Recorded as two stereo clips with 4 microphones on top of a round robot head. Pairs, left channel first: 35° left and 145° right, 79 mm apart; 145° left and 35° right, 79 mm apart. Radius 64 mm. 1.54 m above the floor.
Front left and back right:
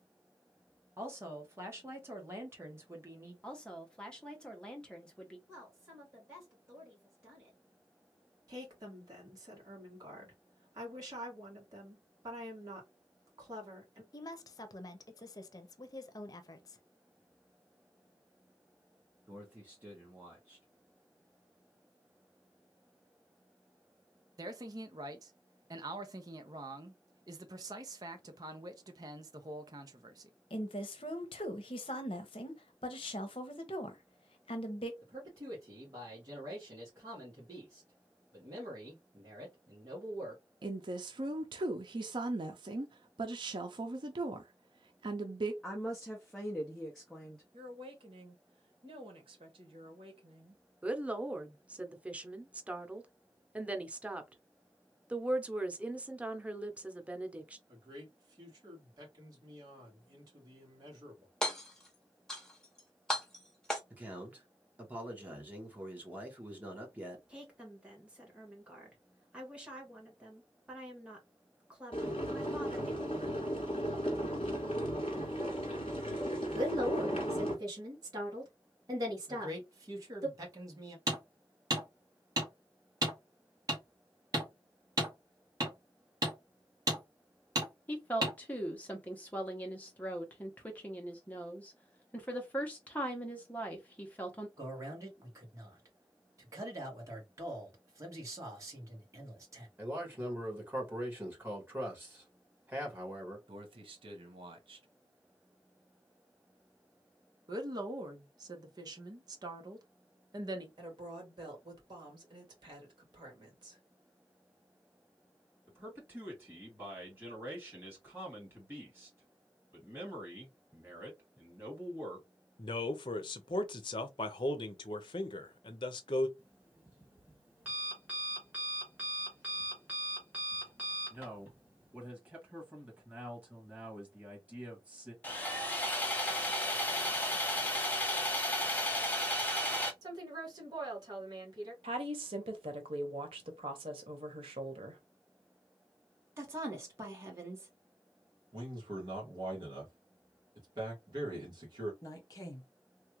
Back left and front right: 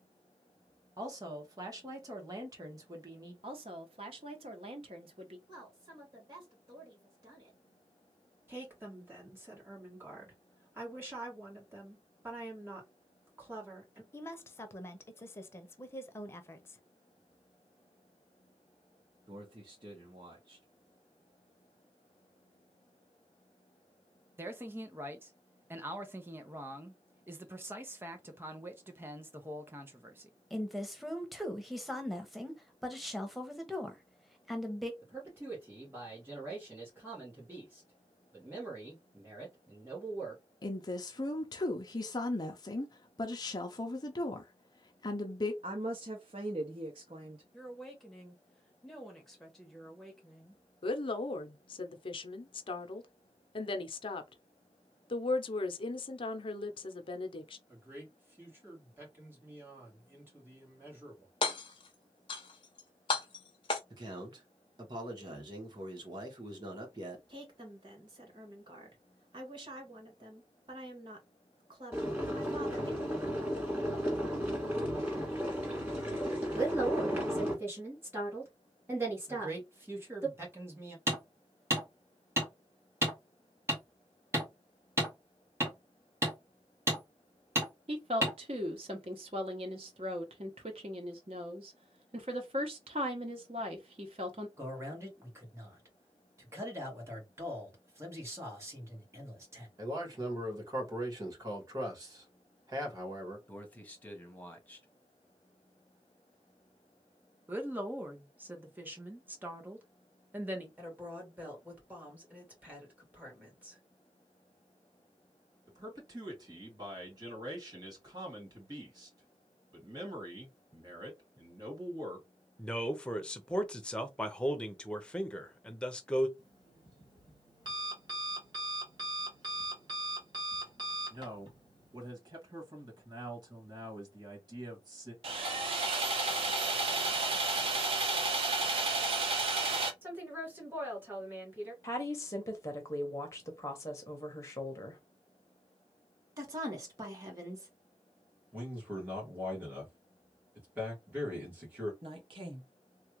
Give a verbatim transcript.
Also, flashlights or lanterns would be neat. Also, flashlights or lanterns would be... Well, some of the best authorities has done it. Take them then, said Ermengarde. I wish I wanted them, but I am not clever. He must supplement its assistance with his own efforts. Dorothy stood and watched. Their thinking it right, and our thinking it wrong, is the precise fact upon which depends the whole controversy. In this room, too, he saw nothing but a shelf over the door, and a big... The perpetuity by generation is common to beast, but memory, merit, and noble work... In this room, too, he saw nothing but a shelf over the door, and a big... I must have fainted, he exclaimed. Your awakening. No one expected your awakening. Good Lord, said the fisherman, startled, and then he stopped. The words were as innocent on her lips as a benediction. A great future beckons me on into the immeasurable. The Count, apologizing for his wife who was not up yet. Take them then, said Ermengarde. I wish I wanted them, but I am not clever. My father didn't. Good Lord, said the fisherman, startled, and then he stopped. A great future the beckons me on. He felt, too, something swelling in his throat and twitching in his nose, and for the first time in his life he felt on... Go around it we could not. To cut it out with our dulled, flimsy saw seemed an endless task. A large number of the corporations called trusts have, however... Dorothy stood and watched. Good Lord, said the fisherman, startled, and then he... And a broad belt with bombs in its padded compartments. The perpetuity by generation is common to beast, but memory, merit, and noble work... No, for it supports itself by holding to her finger, and thus go... No, what has kept her from the canal till now is the idea of sit... Something to roast and boil, tell the man, Peter. Patty sympathetically watched the process over her shoulder. That's honest, by heavens. Wings were not wide enough. Its back very insecure. Night came.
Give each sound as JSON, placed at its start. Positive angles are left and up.
{"t": 1.0, "sound": "a woman speaking", "azimuth_deg": -85, "distance_m": 1.3}
{"t": 3.4, "sound": "a woman speaking", "azimuth_deg": -45, "distance_m": 0.9}
{"t": 5.5, "sound": "a woman speaking", "azimuth_deg": -80, "distance_m": 2.0}
{"t": 8.5, "sound": "a woman speaking", "azimuth_deg": -100, "distance_m": 1.9}
{"t": 14.1, "sound": "a woman speaking", "azimuth_deg": 85, "distance_m": 0.5}
{"t": 19.3, "sound": "a man speaking", "azimuth_deg": -75, "distance_m": 0.9}
{"t": 24.4, "sound": "a man speaking", "azimuth_deg": -100, "distance_m": 0.6}
{"t": 30.5, "sound": "a woman speaking", "azimuth_deg": 55, "distance_m": 0.7}
{"t": 35.0, "sound": "a man speaking", "azimuth_deg": -100, "distance_m": 1.4}
{"t": 40.6, "sound": "a woman speaking", "azimuth_deg": -175, "distance_m": 0.6}
{"t": 45.6, "sound": "a woman speaking", "azimuth_deg": -50, "distance_m": 0.7}
{"t": 47.5, "sound": "a woman speaking", "azimuth_deg": -130, "distance_m": 1.4}
{"t": 50.8, "sound": "a woman speaking", "azimuth_deg": 140, "distance_m": 0.7}
{"t": 57.7, "sound": "a man speaking", "azimuth_deg": -100, "distance_m": 1.9}
{"t": 61.4, "sound": "hammering", "azimuth_deg": 120, "distance_m": 0.6}
{"t": 63.9, "sound": "a man speaking", "azimuth_deg": -75, "distance_m": 1.2}
{"t": 67.3, "sound": "a woman speaking", "azimuth_deg": -65, "distance_m": 1.5}
{"t": 71.9, "sound": "boiling", "azimuth_deg": 35, "distance_m": 1.3}
{"t": 76.5, "sound": "a woman speaking", "azimuth_deg": -100, "distance_m": 1.4}
{"t": 79.3, "sound": "a man speaking", "azimuth_deg": -95, "distance_m": 1.4}
{"t": 81.1, "sound": "hammering", "azimuth_deg": -95, "distance_m": 1.4}
{"t": 87.9, "sound": "a woman speaking", "azimuth_deg": -35, "distance_m": 0.9}
{"t": 94.6, "sound": "a man speaking", "azimuth_deg": -95, "distance_m": 1.8}
{"t": 99.8, "sound": "a man speaking", "azimuth_deg": -80, "distance_m": 1.8}
{"t": 103.5, "sound": "a man speaking", "azimuth_deg": -140, "distance_m": 1.2}
{"t": 107.5, "sound": "a woman speaking", "azimuth_deg": -105, "distance_m": 1.0}
{"t": 110.8, "sound": "a woman speaking", "azimuth_deg": -110, "distance_m": 2.0}
{"t": 115.7, "sound": "a man speaking", "azimuth_deg": -80, "distance_m": 2.5}
{"t": 122.6, "sound": "a man speaking", "azimuth_deg": 65, "distance_m": 0.5}
{"t": 126.4, "sound": "an alarm clock", "azimuth_deg": -75, "distance_m": 1.7}
{"t": 131.1, "sound": "a man speaking", "azimuth_deg": -70, "distance_m": 1.8}
{"t": 135.2, "sound": "sawing", "azimuth_deg": -35, "distance_m": 0.7}
{"t": 140.0, "sound": "a woman speaking", "azimuth_deg": -100, "distance_m": 1.5}
{"t": 141.8, "sound": "a woman speaking", "azimuth_deg": -160, "distance_m": 1.0}
{"t": 146.4, "sound": "a woman speaking", "azimuth_deg": -85, "distance_m": 1.4}
{"t": 148.5, "sound": "a man speaking", "azimuth_deg": -105, "distance_m": 1.7}
{"t": 152.0, "sound": "a woman speaking", "azimuth_deg": -15, "distance_m": 1.1}